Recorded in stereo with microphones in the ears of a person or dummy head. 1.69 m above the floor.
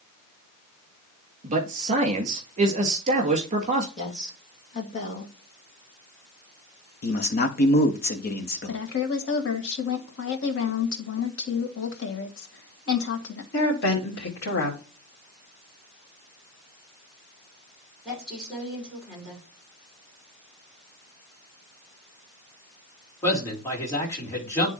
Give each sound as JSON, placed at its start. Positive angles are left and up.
{"t": 1.4, "sound": "a man speaking", "side_deg": -40, "distance_m": 2.0}
{"t": 4.0, "sound": "a woman speaking", "side_deg": 40, "distance_m": 2.0}
{"t": 7.0, "sound": "a man speaking", "side_deg": 50, "distance_m": 1.2}
{"t": 8.7, "sound": "a woman speaking", "side_deg": 75, "distance_m": 1.7}
{"t": 13.5, "sound": "a woman speaking", "side_deg": 75, "distance_m": 2.5}
{"t": 18.1, "sound": "a woman speaking", "side_deg": -5, "distance_m": 3.5}
{"t": 23.2, "sound": "a man speaking", "side_deg": 15, "distance_m": 3.5}